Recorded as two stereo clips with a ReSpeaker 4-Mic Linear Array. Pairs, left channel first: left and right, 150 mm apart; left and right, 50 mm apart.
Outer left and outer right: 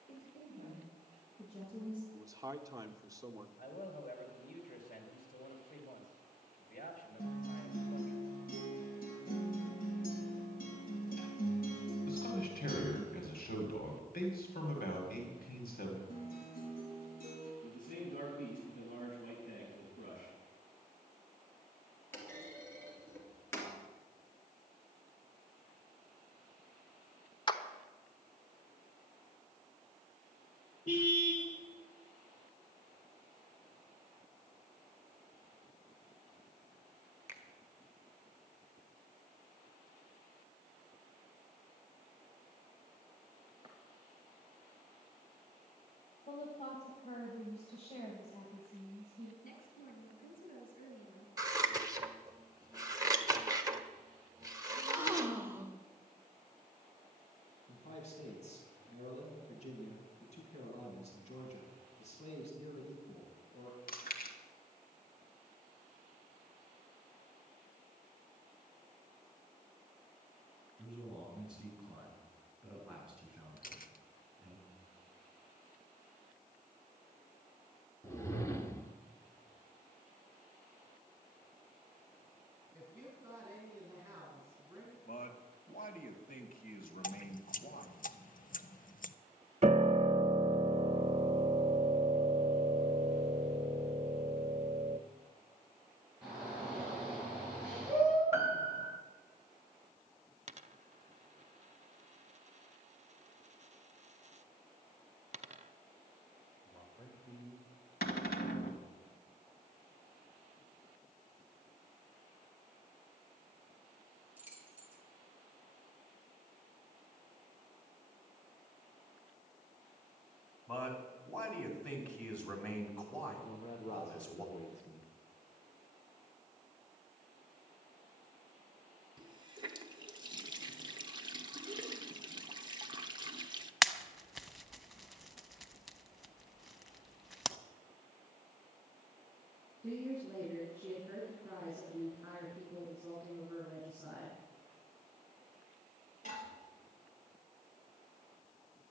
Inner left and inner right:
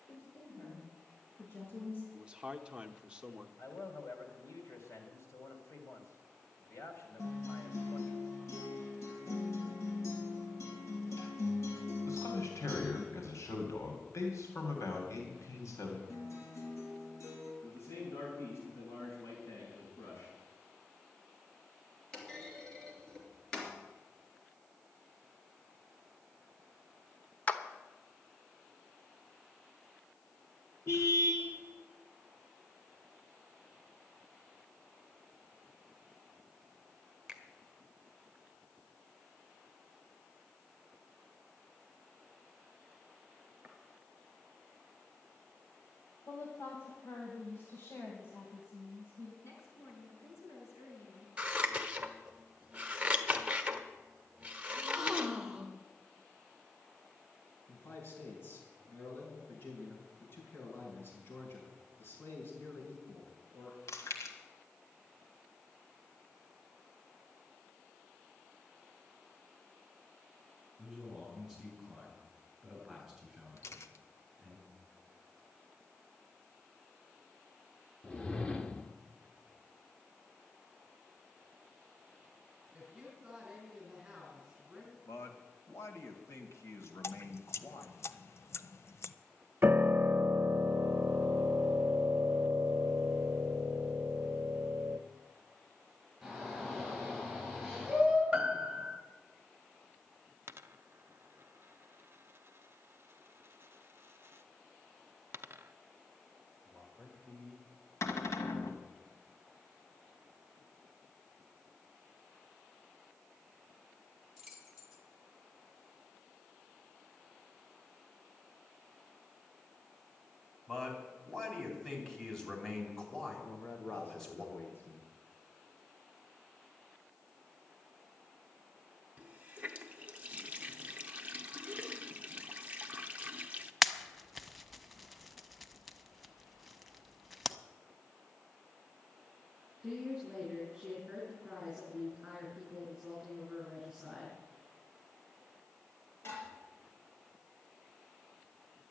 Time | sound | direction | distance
0.1 | a woman speaking | 45° left (ahead or behind) | 8 m
2.1 | a man speaking | 20° right (ahead or behind) | 0.9 m
3.6 | a man speaking | 65° left (ahead or behind) | 2.5 m
7.2 | a guitar | 65° left (ahead or behind) | 4.5 m
12.0 | a man speaking | 75° left (ahead or behind) | 2.5 m
16.1 | a guitar | 70° left (ahead or behind) | 4.5 m
17.6 | a man speaking | 60° left (ahead or behind) | 5.5 m
22.1 | a clunk | 15° left (ahead or behind) | 3 m
27.5 | a clap | 30° left (ahead or behind) | 1.0 m
30.9 | a car horn | 60° left (ahead or behind) | 3 m
37.3 | a finger snap | 15° right (ahead or behind) | 1.9 m
43.6 | footsteps | 25° right (ahead or behind) | 2.5 m
46.3 | a woman speaking | 45° left (ahead or behind) | 2.5 m
49.4 | a woman speaking | 60° left (ahead or behind) | 5.5 m
51.4 | scissors | 25° right (ahead or behind) | 1.3 m
54.8 | a gasp | 15° right (ahead or behind) | 1.2 m
57.7 | a man speaking | 45° left (ahead or behind) | 5 m
63.9 | chewing | 70° left (ahead or behind) | 1.8 m
70.8 | a man speaking | 5° right (ahead or behind) | 7 m
73.6 | a camera shutter | 65° left (ahead or behind) | 0.8 m
78.0 | a whoosh | 20° left (ahead or behind) | 1.0 m
82.7 | a woman speaking | 15° right (ahead or behind) | 4 m
85.0 | a man speaking | 60° left (ahead or behind) | 2 m
87.0 | dripping | 60° left (ahead or behind) | 0.5 m
89.6 | a piano | 40° right (ahead or behind) | 0.8 m
96.2 | a shout | 5° right (ahead or behind) | 7.5 m
98.3 | a piano | 15° right (ahead or behind) | 2 m
100.5 | a dropped coin | 50° right (ahead or behind) | 0.5 m
106.7 | a man speaking | 20° left (ahead or behind) | 2 m
108.0 | a cupboard door | 80° left | 1.7 m
114.4 | keys jangling | 10° right (ahead or behind) | 3 m
120.7 | a man speaking | 10° left (ahead or behind) | 4 m
123.5 | a man speaking | 45° left (ahead or behind) | 1.3 m
129.2 | a running tap | 30° right (ahead or behind) | 0.8 m
133.8 | a pop | centre (ahead or behind) | 0.6 m
139.8 | a woman speaking | 15° right (ahead or behind) | 5.5 m
146.2 | dishes clattering | 50° left (ahead or behind) | 7 m